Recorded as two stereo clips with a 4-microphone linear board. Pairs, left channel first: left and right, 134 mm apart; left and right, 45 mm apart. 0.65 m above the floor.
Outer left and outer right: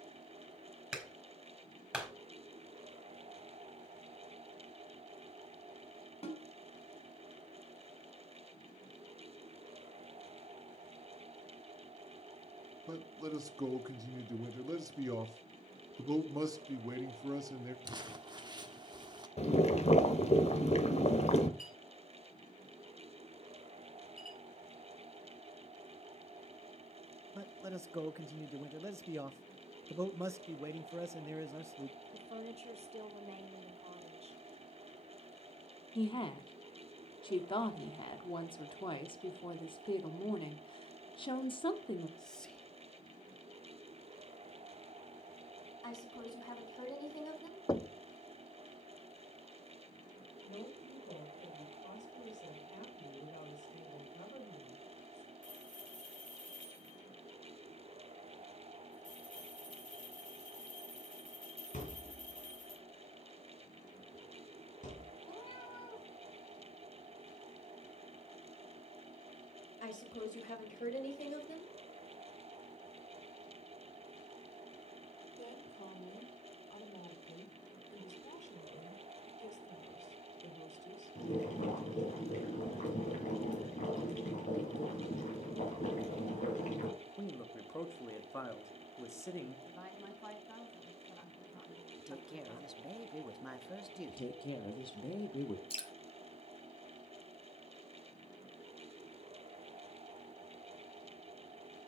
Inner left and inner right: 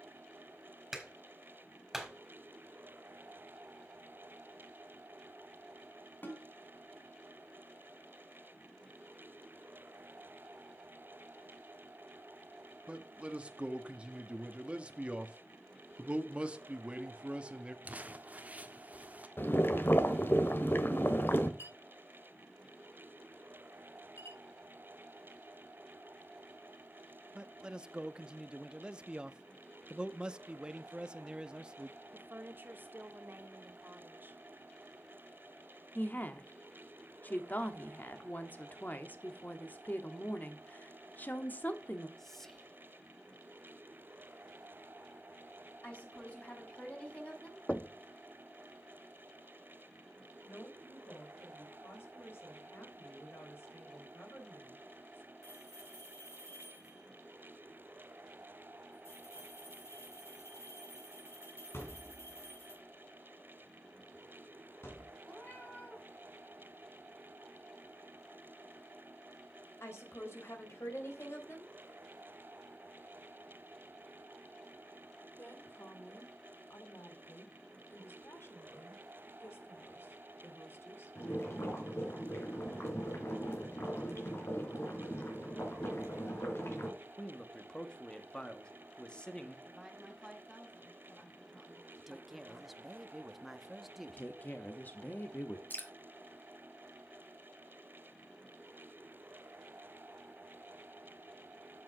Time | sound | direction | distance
0.9 | a clap | 5° right (ahead or behind) | 4 m
6.2 | a snare drum | 50° left (ahead or behind) | 2.5 m
12.9 | a man speaking | 25° right (ahead or behind) | 1.0 m
17.9 | crumpling | 35° right (ahead or behind) | 1.0 m
19.4 | boiling | 55° left (ahead or behind) | 1.1 m
21.6 | a clink | 75° left (ahead or behind) | 6.5 m
27.4 | a man speaking | 20° right (ahead or behind) | 0.5 m
32.1 | a woman speaking | 50° right (ahead or behind) | 1.5 m
36.0 | a woman speaking | 40° left (ahead or behind) | 1.2 m
42.2 | whispering | 5° left (ahead or behind) | 0.5 m
45.8 | a woman speaking | 30° left (ahead or behind) | 4.5 m
47.7 | knocking | 30° left (ahead or behind) | 0.6 m
50.4 | a woman speaking | 65° left (ahead or behind) | 3.5 m
55.4 | a bell | 80° left | 6 m
61.7 | a thud | 75° left (ahead or behind) | 3.5 m
65.2 | a cat meowing | 40° left (ahead or behind) | 3.5 m
69.8 | a woman speaking | 75° left (ahead or behind) | 3 m
75.4 | a woman speaking | 60° left (ahead or behind) | 1.9 m
81.2 | boiling | 70° left (ahead or behind) | 3.5 m
87.0 | a man speaking | 20° left (ahead or behind) | 1.2 m
89.7 | a woman speaking | 10° left (ahead or behind) | 4 m
92.0 | a woman speaking | 5° right (ahead or behind) | 0.8 m
94.1 | a woman speaking | 40° left (ahead or behind) | 0.8 m
95.7 | dripping | 45° left (ahead or behind) | 1.7 m